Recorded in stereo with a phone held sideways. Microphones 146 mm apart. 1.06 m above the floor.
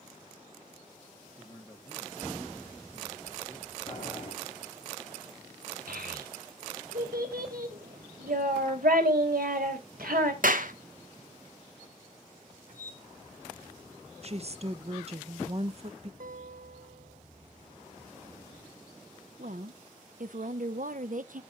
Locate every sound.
1.4 s a man speaking: 15° left (ahead or behind), 2 m
3.9 s boiling: 35° left (ahead or behind), 4.5 m
5.9 s a child speaking: 80° right, 2.5 m
10.4 s a clap: 70° right (ahead or behind), 0.9 m
12.7 s a squeak: 60° right (ahead or behind), 5 m
14.2 s a woman speaking: 45° right (ahead or behind), 0.9 m
16.2 s a guitar: 70° right (ahead or behind), 1.8 m
19.4 s a woman speaking: 65° right (ahead or behind), 0.6 m